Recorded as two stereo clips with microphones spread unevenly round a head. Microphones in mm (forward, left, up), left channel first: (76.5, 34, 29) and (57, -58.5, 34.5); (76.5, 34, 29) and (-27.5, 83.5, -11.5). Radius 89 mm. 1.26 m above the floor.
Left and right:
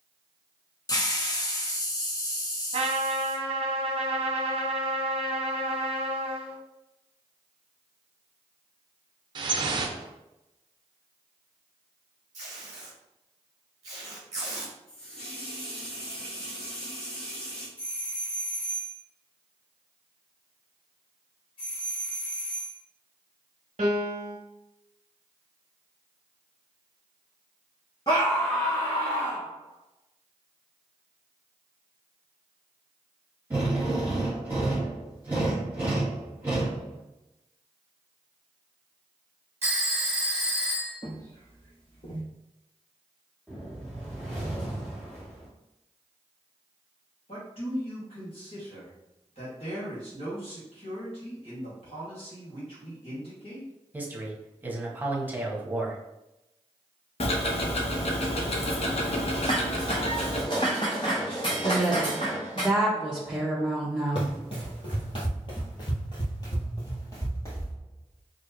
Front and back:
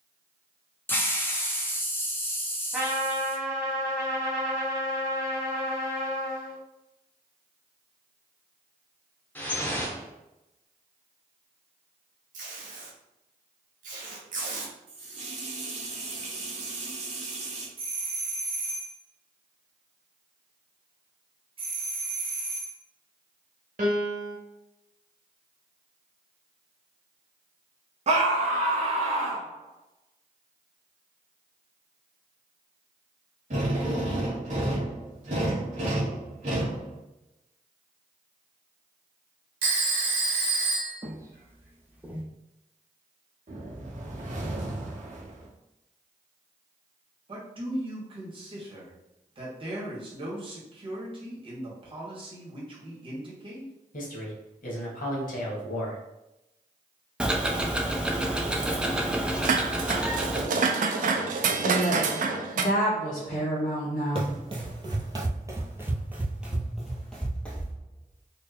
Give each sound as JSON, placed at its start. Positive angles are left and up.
{"t": 0.9, "sound": "a hiss", "azimuth_deg": 30, "distance_m": 1.0}
{"t": 2.7, "sound": "a trumpet", "azimuth_deg": -130, "distance_m": 0.8}
{"t": 9.3, "sound": "dripping", "azimuth_deg": -115, "distance_m": 0.5}
{"t": 12.3, "sound": "tape being pulled", "azimuth_deg": -170, "distance_m": 1.1}
{"t": 14.9, "sound": "a running tap", "azimuth_deg": 125, "distance_m": 1.3}
{"t": 17.8, "sound": "a doorbell", "azimuth_deg": 125, "distance_m": 1.2}
{"t": 23.8, "sound": "a piano", "azimuth_deg": -155, "distance_m": 0.8}
{"t": 28.1, "sound": "a scream", "azimuth_deg": 135, "distance_m": 1.0}
{"t": 33.5, "sound": "a drill", "azimuth_deg": 180, "distance_m": 2.0}
{"t": 39.6, "sound": "a phone ringing", "azimuth_deg": 180, "distance_m": 1.0}
{"t": 41.0, "sound": "footsteps", "azimuth_deg": 85, "distance_m": 1.8}
{"t": 43.5, "sound": "a whoosh", "azimuth_deg": 165, "distance_m": 0.9}
{"t": 47.3, "sound": "a man speaking", "azimuth_deg": 115, "distance_m": 2.0}
{"t": 53.9, "sound": "a man speaking", "azimuth_deg": -30, "distance_m": 1.3}
{"t": 57.2, "sound": "ticking", "azimuth_deg": 65, "distance_m": 0.8}
{"t": 59.5, "sound": "dishes clattering", "azimuth_deg": 145, "distance_m": 0.6}
{"t": 61.6, "sound": "a woman speaking", "azimuth_deg": -20, "distance_m": 1.1}
{"t": 64.2, "sound": "running footsteps", "azimuth_deg": 115, "distance_m": 1.8}